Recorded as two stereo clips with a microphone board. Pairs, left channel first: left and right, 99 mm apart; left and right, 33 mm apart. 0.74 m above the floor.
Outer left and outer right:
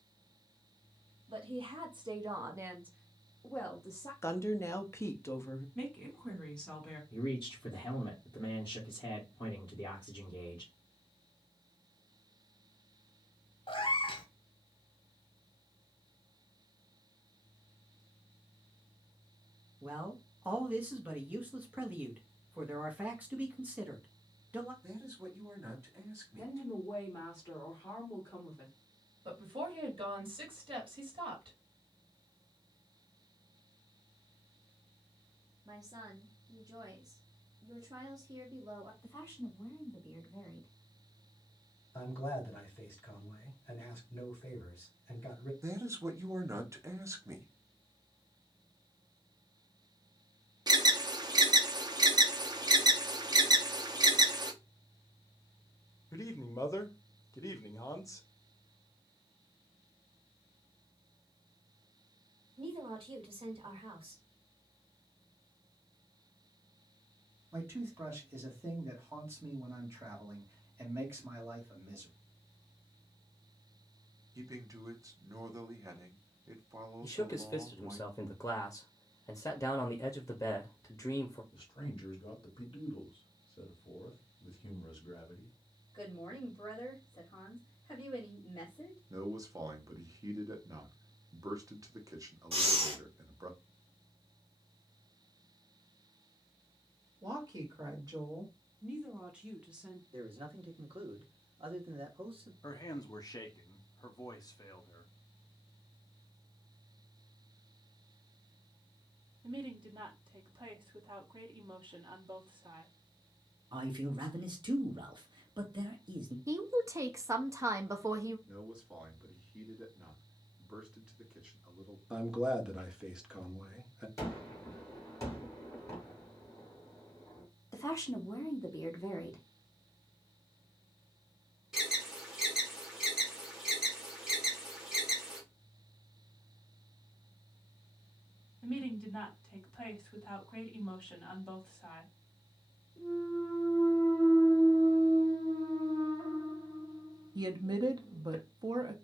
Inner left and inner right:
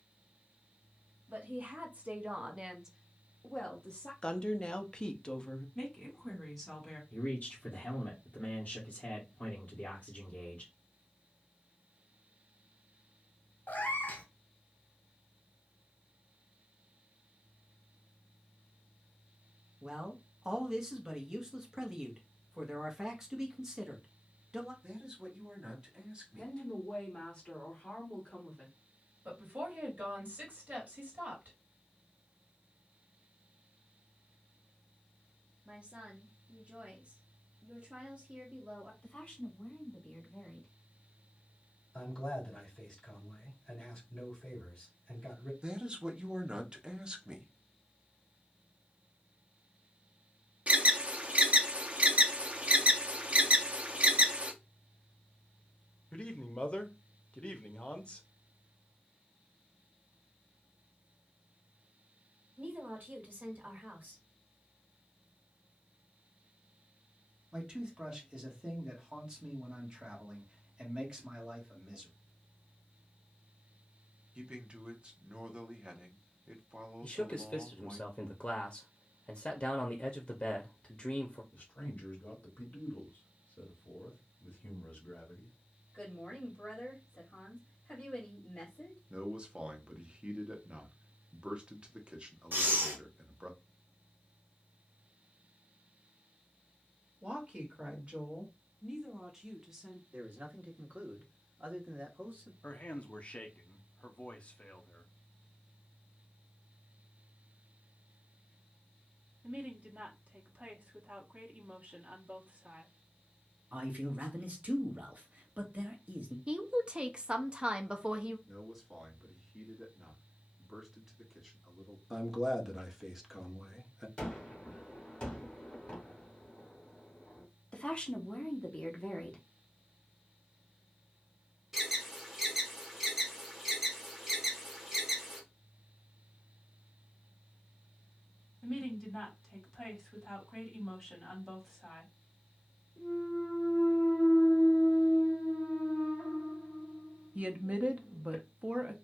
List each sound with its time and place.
1.3 s a woman speaking: 65° right (ahead or behind), 1.1 m; by 4.1 s 35° left (ahead or behind), 0.8 m
4.2 s a woman speaking: 25° left (ahead or behind), 0.6 m
5.8 s a woman speaking: 10° left (ahead or behind), 1.8 m
7.1 s a man speaking: 55° left (ahead or behind), 1.9 m
13.7 s a cat meowing: 60° left (ahead or behind), 0.8 m
19.8 s a man speaking: 15° right (ahead or behind), 0.8 m
24.8 s a man speaking: 25° right (ahead or behind), 1.3 m
26.4 s a woman speaking: 25° left (ahead or behind), 2.0 m
29.2 s a woman speaking: 60° right (ahead or behind), 1.7 m
35.6 s a woman speaking: 40° right (ahead or behind), 1.0 m
39.0 s a woman speaking: 25° left (ahead or behind), 2.5 m
41.9 s a man speaking: 25° left (ahead or behind), 2.5 m
45.6 s a man speaking: 30° right (ahead or behind), 0.7 m
50.7 s an alarm: 40° right (ahead or behind), 0.5 m
56.1 s a man speaking: 30° left (ahead or behind), 0.7 m
62.6 s a woman speaking: 65° right (ahead or behind), 1.6 m
67.5 s a man speaking: 25° right (ahead or behind), 1.2 m
74.3 s a man speaking: 35° right (ahead or behind), 0.8 m
77.0 s a man speaking: 30° left (ahead or behind), 0.6 m
81.5 s a man speaking: 55° left (ahead or behind), 2.5 m
85.9 s a woman speaking: 45° left (ahead or behind), 1.9 m
89.1 s a man speaking: 35° right (ahead or behind), 0.8 m
92.5 s breathing: 80° right, 1.3 m
97.2 s a woman speaking: 40° right (ahead or behind), 1.4 m
98.8 s a woman speaking: 10° right (ahead or behind), 0.8 m
100.1 s a man speaking: 65° right (ahead or behind), 1.2 m
102.6 s a man speaking: 35° left (ahead or behind), 0.6 m
109.4 s a woman speaking: 50° right (ahead or behind), 1.0 m
113.7 s a man speaking: 50° right (ahead or behind), 1.1 m
116.5 s a woman speaking: 30° right (ahead or behind), 0.5 m
118.5 s a man speaking: 10° right (ahead or behind), 1.4 m
122.1 s a man speaking: 10° right (ahead or behind), 0.8 m
124.2 s a gunshot: 30° left (ahead or behind), 2.5 m
127.7 s a woman speaking: 30° left (ahead or behind), 0.8 m
131.7 s an alarm: 5° right (ahead or behind), 1.2 m
138.6 s a woman speaking: 10° left (ahead or behind), 1.7 m
143.0 s a clunk: 25° left (ahead or behind), 2.5 m
147.3 s a woman speaking: 45° right (ahead or behind), 0.6 m